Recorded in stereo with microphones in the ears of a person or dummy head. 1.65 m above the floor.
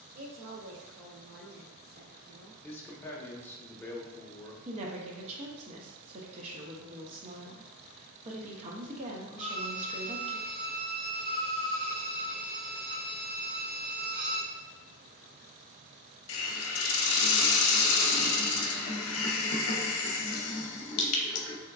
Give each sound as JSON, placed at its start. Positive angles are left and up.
{"t": 0.1, "sound": "a woman speaking", "side_deg": -50, "distance_m": 0.9}
{"t": 2.6, "sound": "a man speaking", "side_deg": 15, "distance_m": 0.6}
{"t": 4.7, "sound": "a woman speaking", "side_deg": -35, "distance_m": 0.7}
{"t": 9.4, "sound": "a violin", "side_deg": -20, "distance_m": 1.7}
{"t": 16.3, "sound": "a hiss", "side_deg": 85, "distance_m": 0.6}